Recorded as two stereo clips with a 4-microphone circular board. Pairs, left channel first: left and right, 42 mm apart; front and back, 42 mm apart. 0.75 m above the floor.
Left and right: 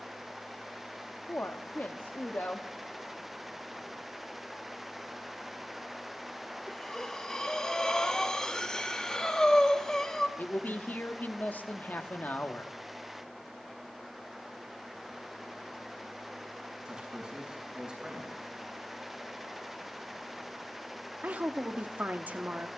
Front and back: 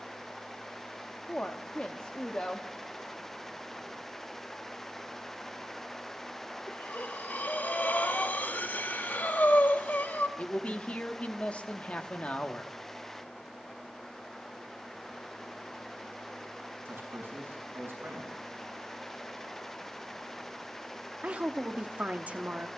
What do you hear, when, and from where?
1.3 s a woman speaking: 60° left, 0.9 m
6.7 s breathing: 20° left, 1.4 m
10.4 s a man speaking: 55° left, 1.2 m
16.9 s a man speaking: 155° right, 5.5 m
21.2 s a woman speaking: 130° right, 1.1 m